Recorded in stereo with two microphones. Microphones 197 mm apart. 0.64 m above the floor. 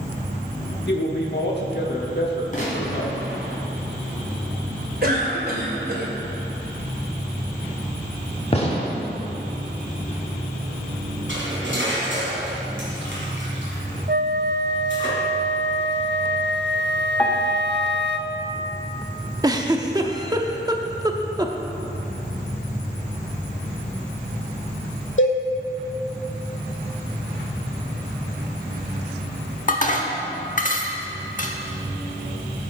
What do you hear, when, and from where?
0.9 s a woman speaking: 60° left (ahead or behind), 1.4 m
2.5 s a gunshot: 40° left (ahead or behind), 3.5 m
5.0 s a cough: 50° right (ahead or behind), 2.5 m
8.5 s a gunshot: 30° left (ahead or behind), 1.6 m
11.3 s cutlery clinking: 80° right, 3 m
14.1 s a flute: 60° right (ahead or behind), 0.6 m
17.2 s a piano: 5° left (ahead or behind), 1.0 m
19.4 s a giggle: 20° right (ahead or behind), 0.7 m
25.2 s a cowbell: 80° left, 3.5 m
29.7 s dishes clattering: 40° left (ahead or behind), 1.0 m